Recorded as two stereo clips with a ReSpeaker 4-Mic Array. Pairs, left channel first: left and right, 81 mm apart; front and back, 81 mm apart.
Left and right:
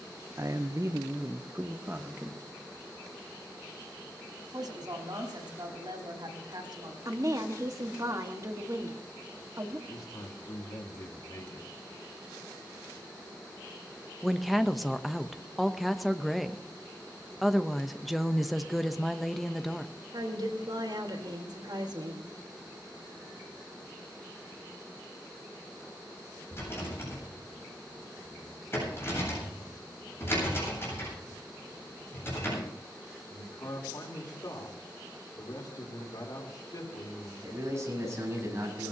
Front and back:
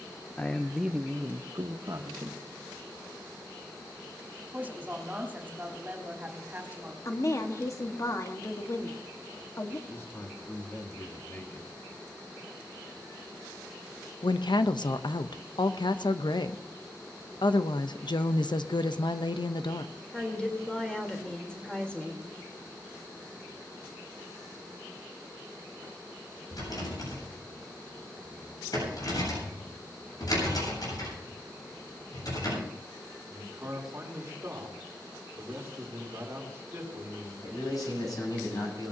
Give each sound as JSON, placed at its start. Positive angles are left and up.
{"t": 0.4, "sound": "a man speaking", "azimuth_deg": -60, "distance_m": 0.7}
{"t": 4.5, "sound": "a woman speaking", "azimuth_deg": -110, "distance_m": 3.5}
{"t": 7.0, "sound": "a woman speaking", "azimuth_deg": -45, "distance_m": 1.6}
{"t": 9.9, "sound": "a man speaking", "azimuth_deg": 55, "distance_m": 2.0}
{"t": 14.2, "sound": "a woman speaking", "azimuth_deg": 0, "distance_m": 0.8}
{"t": 20.1, "sound": "a woman speaking", "azimuth_deg": -75, "distance_m": 3.5}
{"t": 26.5, "sound": "a rattle", "azimuth_deg": 35, "distance_m": 8.0}
{"t": 33.3, "sound": "a man speaking", "azimuth_deg": 125, "distance_m": 3.5}
{"t": 37.4, "sound": "a man speaking", "azimuth_deg": -35, "distance_m": 7.0}